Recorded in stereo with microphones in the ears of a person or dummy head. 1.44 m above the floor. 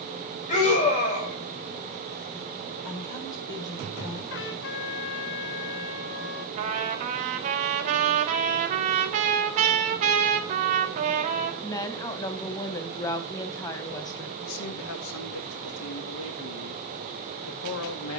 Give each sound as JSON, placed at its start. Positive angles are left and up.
{"t": 0.5, "sound": "a scream", "side_deg": 40, "distance_m": 5.5}
{"t": 2.8, "sound": "a woman speaking", "side_deg": 25, "distance_m": 5.5}
{"t": 4.3, "sound": "a trumpet", "side_deg": 70, "distance_m": 1.4}
{"t": 6.6, "sound": "a trumpet", "side_deg": -40, "distance_m": 3.0}
{"t": 11.6, "sound": "a woman speaking", "side_deg": 15, "distance_m": 1.6}
{"t": 14.4, "sound": "a man speaking", "side_deg": 80, "distance_m": 2.0}